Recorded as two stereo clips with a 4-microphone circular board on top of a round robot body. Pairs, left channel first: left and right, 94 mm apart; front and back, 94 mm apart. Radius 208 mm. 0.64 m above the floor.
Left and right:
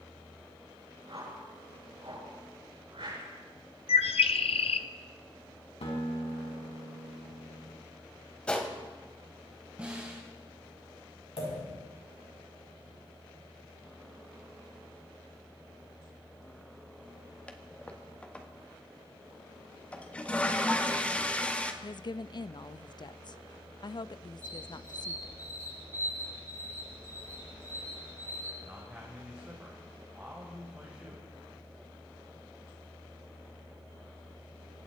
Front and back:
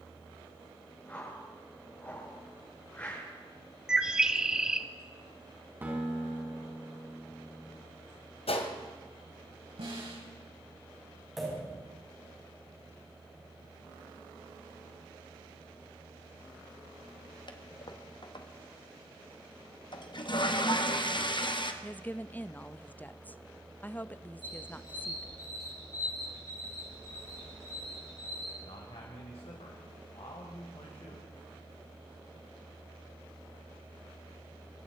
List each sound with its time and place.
1.1 s a whoosh: 70° right, 8.5 m
3.9 s a bird: 100° left, 0.8 m
5.8 s a guitar: 110° left, 4.5 m
8.5 s a gunshot: 10° left, 2 m
9.8 s a snare drum: 165° right, 6.5 m
11.4 s a pop: 90° left, 5.5 m
17.5 s a toilet flushing: 15° left, 2 m
21.8 s a woman speaking: 70° left, 0.8 m
24.4 s a squeak: 35° right, 6 m
28.6 s a man speaking: 15° right, 3.5 m